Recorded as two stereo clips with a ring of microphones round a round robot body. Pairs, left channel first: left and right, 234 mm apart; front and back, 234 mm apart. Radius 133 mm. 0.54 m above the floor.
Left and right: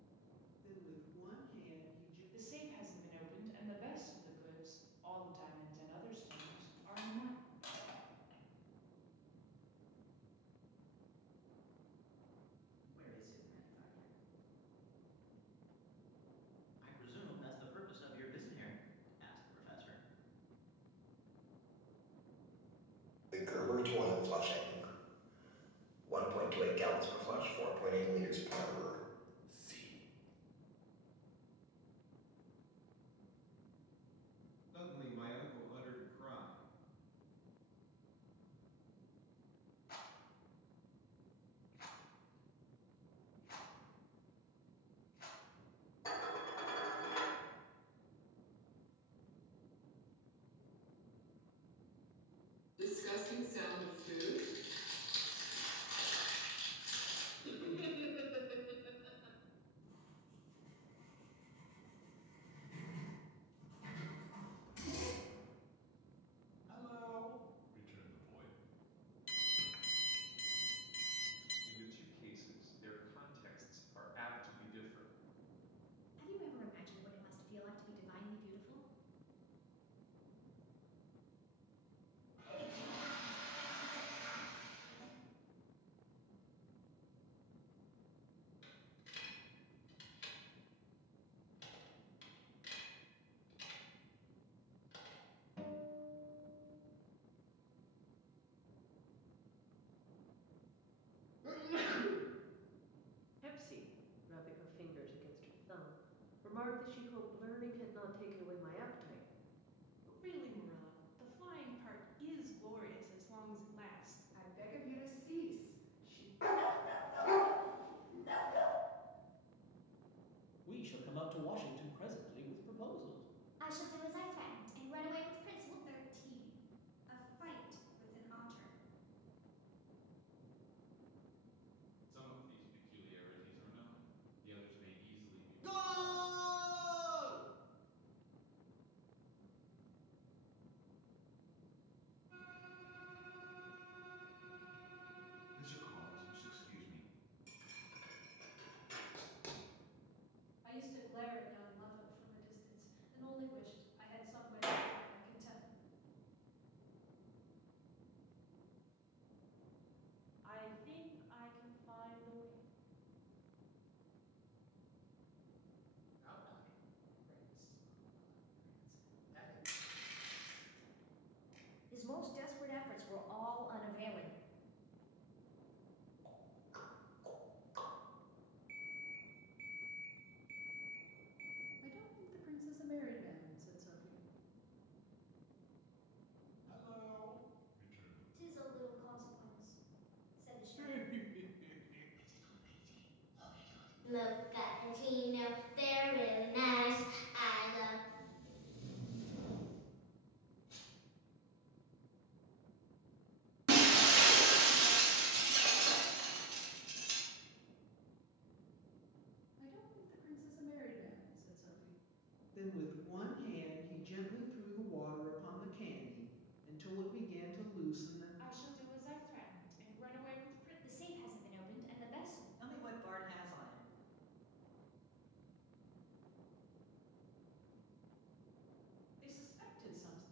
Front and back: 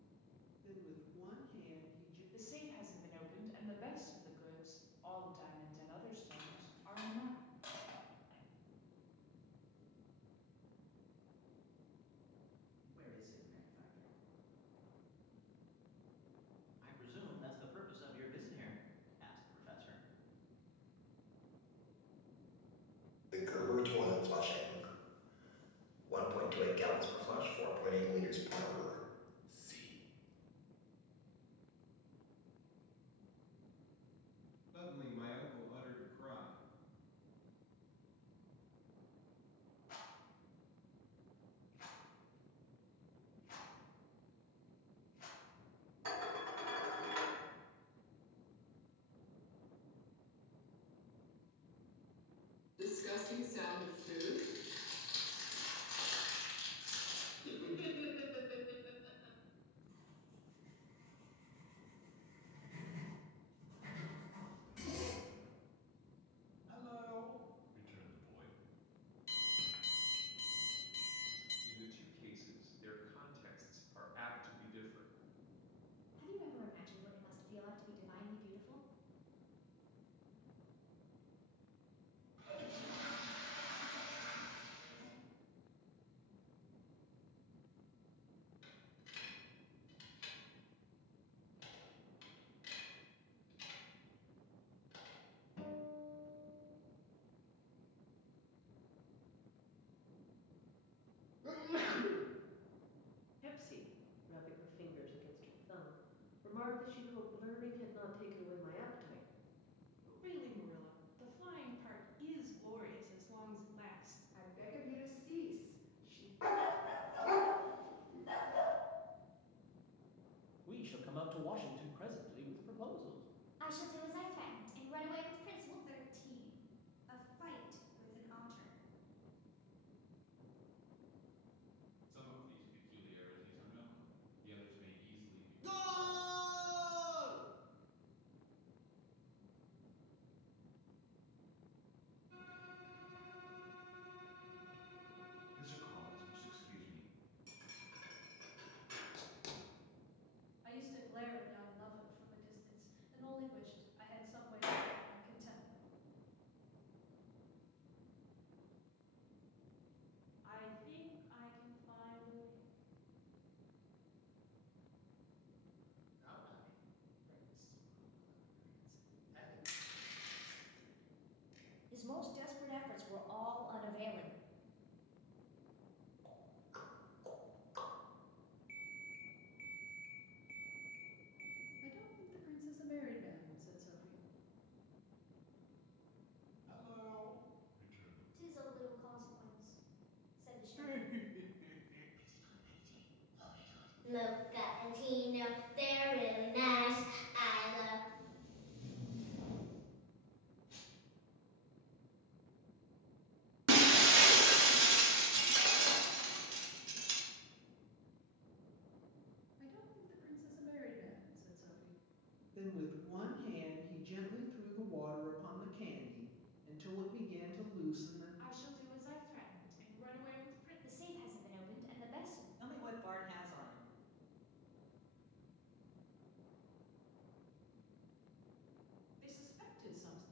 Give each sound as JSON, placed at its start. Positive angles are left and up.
{"t": 0.6, "sound": "a woman speaking", "azimuth_deg": 135, "distance_m": 1.2}
{"t": 2.3, "sound": "a woman speaking", "azimuth_deg": -70, "distance_m": 1.1}
{"t": 6.3, "sound": "crushing", "azimuth_deg": 100, "distance_m": 1.0}
{"t": 12.8, "sound": "a man speaking", "azimuth_deg": -145, "distance_m": 1.7}
{"t": 16.8, "sound": "a man speaking", "azimuth_deg": 100, "distance_m": 1.0}
{"t": 23.3, "sound": "a toilet flushing", "azimuth_deg": -10, "distance_m": 1.0}
{"t": 29.1, "sound": "whispering", "azimuth_deg": -5, "distance_m": 1.0}
{"t": 34.7, "sound": "a man speaking", "azimuth_deg": 50, "distance_m": 1.5}
{"t": 39.9, "sound": "a rattle", "azimuth_deg": 50, "distance_m": 0.6}
{"t": 46.0, "sound": "dishes clattering", "azimuth_deg": 165, "distance_m": 1.1}
{"t": 52.8, "sound": "crumpling", "azimuth_deg": 75, "distance_m": 1.7}
{"t": 57.4, "sound": "laughter", "azimuth_deg": 0, "distance_m": 1.6}
{"t": 59.8, "sound": "writing", "azimuth_deg": 150, "distance_m": 1.7}
{"t": 64.7, "sound": "a zipper", "azimuth_deg": 90, "distance_m": 0.7}
{"t": 66.7, "sound": "a man speaking", "azimuth_deg": -175, "distance_m": 1.5}
{"t": 69.3, "sound": "an alarm clock", "azimuth_deg": 75, "distance_m": 0.6}
{"t": 71.7, "sound": "a man speaking", "azimuth_deg": 130, "distance_m": 1.0}
{"t": 76.2, "sound": "a woman speaking", "azimuth_deg": 70, "distance_m": 0.9}
{"t": 82.4, "sound": "a toilet flushing", "azimuth_deg": 170, "distance_m": 0.8}
{"t": 88.6, "sound": "a dropped coin", "azimuth_deg": 45, "distance_m": 0.9}
{"t": 95.6, "sound": "a guitar", "azimuth_deg": 0, "distance_m": 1.4}
{"t": 101.4, "sound": "a sneeze", "azimuth_deg": -135, "distance_m": 1.0}
{"t": 103.4, "sound": "a woman speaking", "azimuth_deg": 5, "distance_m": 0.8}
{"t": 110.1, "sound": "a woman speaking", "azimuth_deg": -175, "distance_m": 0.9}
{"t": 114.3, "sound": "a woman speaking", "azimuth_deg": 75, "distance_m": 1.7}
{"t": 116.4, "sound": "a dog barking", "azimuth_deg": 45, "distance_m": 0.7}
{"t": 120.7, "sound": "a man speaking", "azimuth_deg": 80, "distance_m": 0.7}
{"t": 123.6, "sound": "a woman speaking", "azimuth_deg": -40, "distance_m": 1.1}
{"t": 125.8, "sound": "a woman speaking", "azimuth_deg": 75, "distance_m": 1.8}
{"t": 132.1, "sound": "a man speaking", "azimuth_deg": -165, "distance_m": 1.5}
{"t": 135.6, "sound": "a shout", "azimuth_deg": -165, "distance_m": 0.8}
{"t": 142.3, "sound": "a violin", "azimuth_deg": -140, "distance_m": 0.8}
{"t": 145.6, "sound": "a man speaking", "azimuth_deg": 75, "distance_m": 1.7}
{"t": 147.5, "sound": "cutlery clinking", "azimuth_deg": 150, "distance_m": 1.3}
{"t": 149.1, "sound": "writing", "azimuth_deg": 5, "distance_m": 0.6}
{"t": 150.6, "sound": "a woman speaking", "azimuth_deg": 165, "distance_m": 1.8}
{"t": 154.6, "sound": "a gunshot", "azimuth_deg": 0, "distance_m": 0.9}
{"t": 160.4, "sound": "a woman speaking", "azimuth_deg": -5, "distance_m": 1.0}
{"t": 166.2, "sound": "a man speaking", "azimuth_deg": 170, "distance_m": 1.7}
{"t": 169.7, "sound": "crushing", "azimuth_deg": -5, "distance_m": 1.3}
{"t": 171.9, "sound": "a woman speaking", "azimuth_deg": 160, "distance_m": 0.6}
{"t": 176.2, "sound": "ticking", "azimuth_deg": -125, "distance_m": 1.2}
{"t": 178.7, "sound": "an alarm clock", "azimuth_deg": -55, "distance_m": 0.7}
{"t": 181.8, "sound": "a woman speaking", "azimuth_deg": -25, "distance_m": 0.7}
{"t": 186.7, "sound": "a man speaking", "azimuth_deg": -130, "distance_m": 1.8}
{"t": 188.3, "sound": "a woman speaking", "azimuth_deg": 70, "distance_m": 1.9}
{"t": 190.8, "sound": "laughter", "azimuth_deg": -115, "distance_m": 0.6}
{"t": 192.2, "sound": "whispering", "azimuth_deg": 180, "distance_m": 1.1}
{"t": 194.0, "sound": "singing", "azimuth_deg": 125, "distance_m": 1.1}
{"t": 198.1, "sound": "tape being pulled", "azimuth_deg": 60, "distance_m": 1.3}
{"t": 203.7, "sound": "breaking glass", "azimuth_deg": -145, "distance_m": 0.5}
{"t": 209.6, "sound": "a woman speaking", "azimuth_deg": -155, "distance_m": 1.5}
{"t": 212.6, "sound": "a woman speaking", "azimuth_deg": 130, "distance_m": 0.8}
{"t": 218.4, "sound": "a woman speaking", "azimuth_deg": 45, "distance_m": 1.4}
{"t": 220.8, "sound": "a woman speaking", "azimuth_deg": 110, "distance_m": 0.8}
{"t": 222.6, "sound": "a man speaking", "azimuth_deg": -145, "distance_m": 1.2}
{"t": 229.2, "sound": "a woman speaking", "azimuth_deg": 175, "distance_m": 2.0}